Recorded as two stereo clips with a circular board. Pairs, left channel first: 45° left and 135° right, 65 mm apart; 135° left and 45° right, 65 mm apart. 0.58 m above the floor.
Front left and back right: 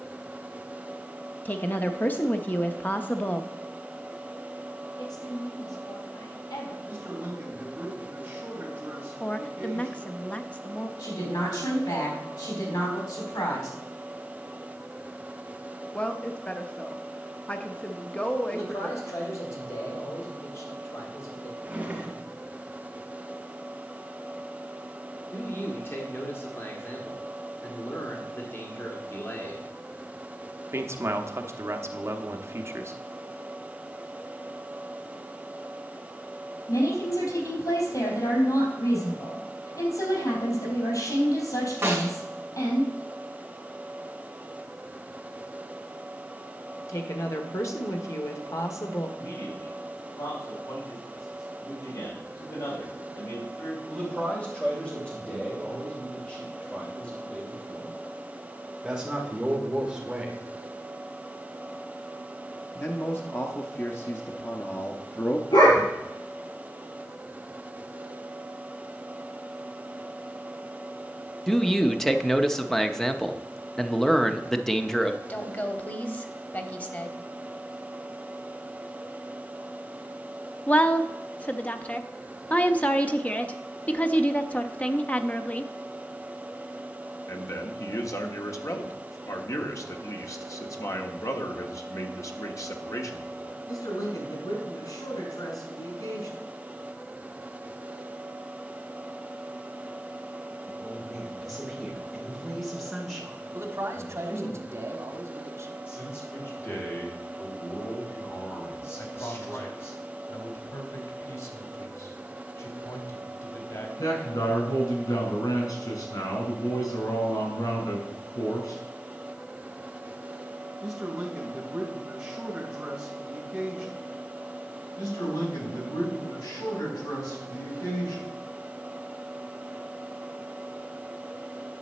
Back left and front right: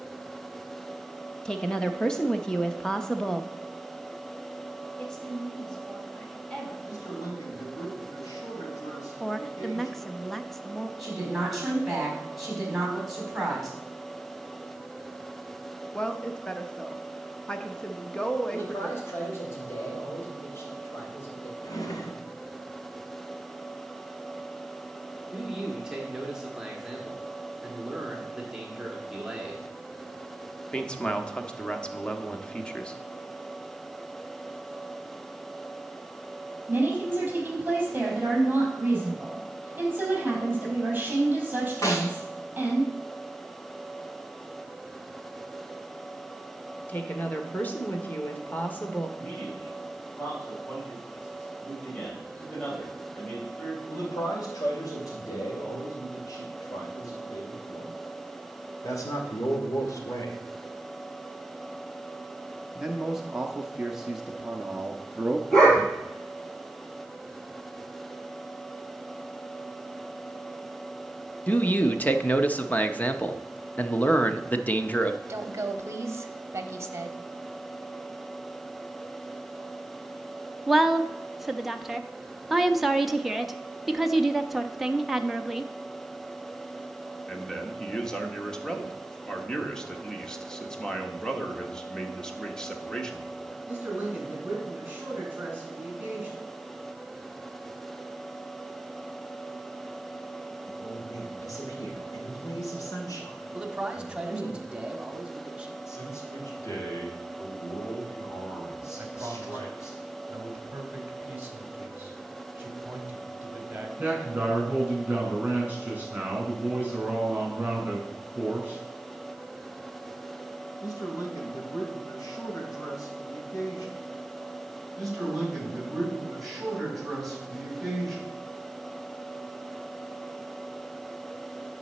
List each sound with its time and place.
1.4 s a woman speaking: 70° left, 0.6 m
5.0 s a woman speaking: 55° left, 2.5 m
6.8 s a man speaking: 160° left, 3.5 m
9.2 s a woman speaking: 60° left, 0.6 m
11.0 s a woman speaking: 40° left, 4 m
15.9 s a woman speaking: 85° left, 0.7 m
18.5 s a man speaking: 85° left, 3.5 m
21.6 s a drawer: 155° left, 1.2 m
25.3 s a man speaking: 25° left, 1.5 m
30.7 s a man speaking: 155° right, 0.9 m
36.7 s a woman speaking: 15° left, 4.5 m
41.8 s a snare drum: 165° left, 2.5 m
46.9 s a woman speaking: 75° left, 1.5 m
49.2 s a man speaking: 60° left, 3.5 m
53.9 s a man speaking: 120° left, 2.5 m
58.8 s a man speaking: 150° left, 1.9 m
62.8 s a man speaking: 30° left, 0.8 m
65.5 s a dog barking: 55° left, 5 m
71.5 s a man speaking: 120° left, 0.6 m
75.3 s a woman speaking: 10° right, 1.1 m
80.7 s a woman speaking: 35° left, 0.6 m
87.3 s a man speaking: 60° left, 1.2 m
93.7 s a man speaking: 25° left, 5.5 m
100.7 s a woman speaking: 135° left, 2.5 m
103.5 s a man speaking: 115° right, 1.3 m
105.9 s a man speaking: 95° left, 3 m
109.0 s a man speaking: 20° left, 2.5 m
114.0 s a man speaking: 25° left, 6 m
120.8 s a man speaking: 145° left, 2.5 m
125.0 s a man speaking: 45° left, 4 m